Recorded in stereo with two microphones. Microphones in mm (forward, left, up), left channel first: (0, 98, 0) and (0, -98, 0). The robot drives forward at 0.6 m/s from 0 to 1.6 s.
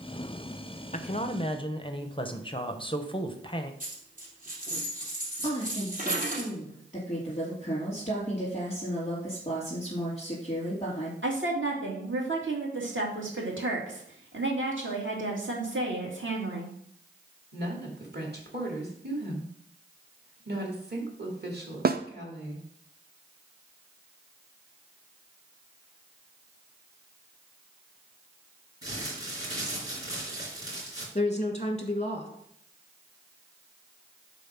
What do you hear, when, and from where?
0.9 s a woman speaking: 40° left (ahead or behind), 0.6 m; by 3.7 s 25° left (ahead or behind), 0.8 m
3.8 s a dropped coin: 45° right (ahead or behind), 3 m
5.4 s a woman speaking: 30° left (ahead or behind), 3 m
11.2 s a woman speaking: 80° right, 2 m
17.5 s a woman speaking: 55° right (ahead or behind), 2 m
21.9 s a snare drum: 50° right (ahead or behind), 0.5 m
28.8 s crumpling: 20° right (ahead or behind), 3.5 m
31.1 s a woman speaking: 35° left (ahead or behind), 1.6 m